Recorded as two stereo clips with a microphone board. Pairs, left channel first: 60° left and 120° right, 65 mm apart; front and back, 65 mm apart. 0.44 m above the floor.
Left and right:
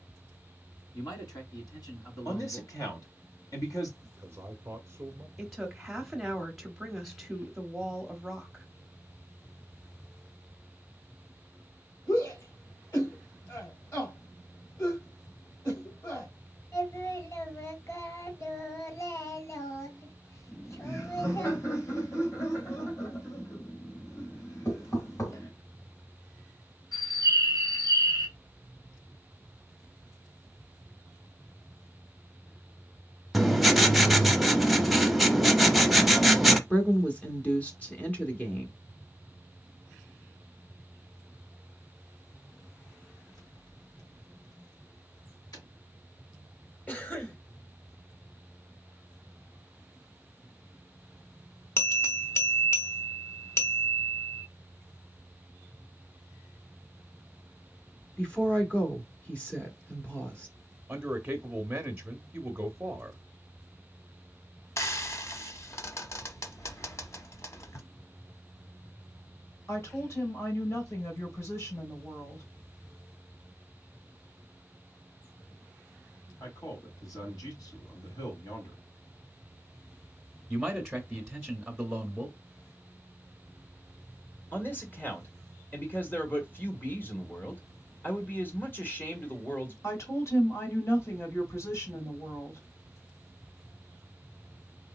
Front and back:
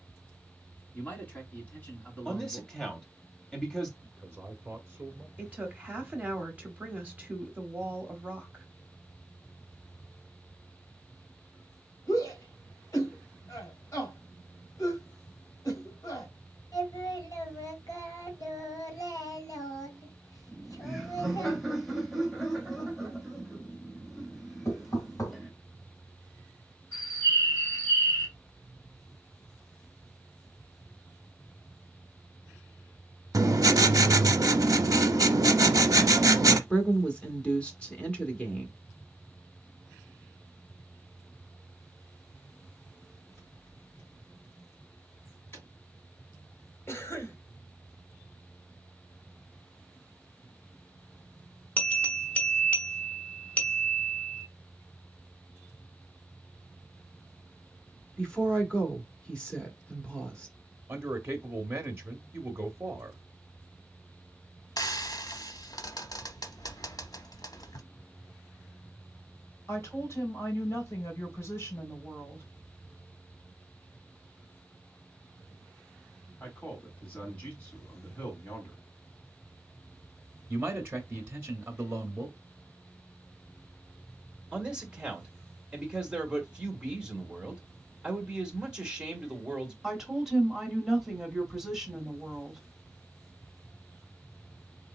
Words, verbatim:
You might attract the attention of the On this account, and because... Because I thought so much. It took half an hour to bring us to the wall of rock. Berglund was induced to enter the game. Before I go, he said, and paused. Under a capable management, you will go far. I told him I knew nothing of your position in the world. I called it the Zanjitsu on the hill yonder. You might attract the attention of the lone wolf. On this account, and because there are but few bees in the world, I would be as much ashamed of the world's... I told him I knew nothing of your position in the world.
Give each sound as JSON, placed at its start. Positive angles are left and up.
{"t": 0.9, "sound": "a man speaking", "azimuth_deg": 65, "distance_m": 2.5}
{"t": 2.2, "sound": "a man speaking", "azimuth_deg": 75, "distance_m": 2.5}
{"t": 4.0, "sound": "a man speaking", "azimuth_deg": -140, "distance_m": 1.1}
{"t": 5.4, "sound": "a woman speaking", "azimuth_deg": 150, "distance_m": 1.3}
{"t": 12.1, "sound": "a shout", "azimuth_deg": 35, "distance_m": 2.0}
{"t": 16.7, "sound": "singing", "azimuth_deg": 20, "distance_m": 3.0}
{"t": 20.5, "sound": "laughter", "azimuth_deg": 90, "distance_m": 2.0}
{"t": 24.6, "sound": "knocking", "azimuth_deg": 30, "distance_m": 1.6}
{"t": 26.9, "sound": "a bird", "azimuth_deg": 45, "distance_m": 2.5}
{"t": 33.3, "sound": "writing", "azimuth_deg": 150, "distance_m": 0.6}
{"t": 36.7, "sound": "a woman speaking", "azimuth_deg": 40, "distance_m": 1.1}
{"t": 43.3, "sound": "keys jangling", "azimuth_deg": 50, "distance_m": 3.0}
{"t": 46.9, "sound": "a cough", "azimuth_deg": 10, "distance_m": 1.2}
{"t": 51.8, "sound": "a bell", "azimuth_deg": 55, "distance_m": 1.1}
{"t": 58.2, "sound": "a woman speaking", "azimuth_deg": 45, "distance_m": 1.3}
{"t": 60.9, "sound": "a man speaking", "azimuth_deg": -175, "distance_m": 0.8}
{"t": 64.8, "sound": "frying", "azimuth_deg": 20, "distance_m": 0.7}
{"t": 69.7, "sound": "a woman speaking", "azimuth_deg": 35, "distance_m": 2.5}
{"t": 76.4, "sound": "a man speaking", "azimuth_deg": 65, "distance_m": 3.0}
{"t": 80.5, "sound": "a man speaking", "azimuth_deg": 145, "distance_m": 1.1}
{"t": 84.5, "sound": "a man speaking", "azimuth_deg": 105, "distance_m": 1.6}
{"t": 89.8, "sound": "a woman speaking", "azimuth_deg": 95, "distance_m": 1.8}